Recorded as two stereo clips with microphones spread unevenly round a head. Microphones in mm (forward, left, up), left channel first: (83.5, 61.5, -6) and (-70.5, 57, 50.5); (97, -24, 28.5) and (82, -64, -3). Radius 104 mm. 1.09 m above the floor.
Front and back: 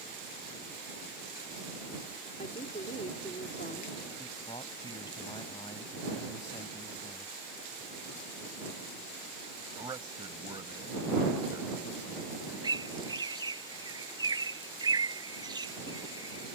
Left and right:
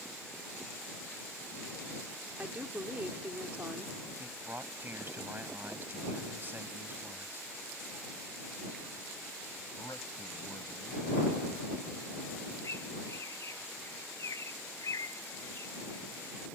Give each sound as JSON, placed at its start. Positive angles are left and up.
{"t": 2.4, "sound": "a woman speaking", "azimuth_deg": -55}
{"t": 4.2, "sound": "a man speaking", "azimuth_deg": -70}
{"t": 9.7, "sound": "a man speaking", "azimuth_deg": 120}
{"t": 12.6, "sound": "a bird", "azimuth_deg": 120}